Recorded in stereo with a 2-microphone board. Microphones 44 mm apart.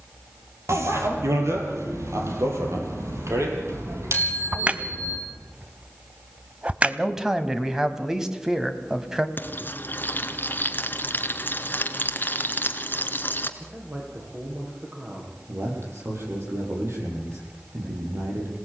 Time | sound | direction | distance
0.7 | a bicycle bell | 75° right (ahead or behind) | 4.5 m
4.5 | a crack | 25° right (ahead or behind) | 0.9 m
6.8 | a man speaking | 10° right (ahead or behind) | 1.8 m
9.4 | frying | 45° left (ahead or behind) | 1.6 m
13.6 | a man speaking | 40° right (ahead or behind) | 8 m
15.5 | a man speaking | 65° right (ahead or behind) | 9.5 m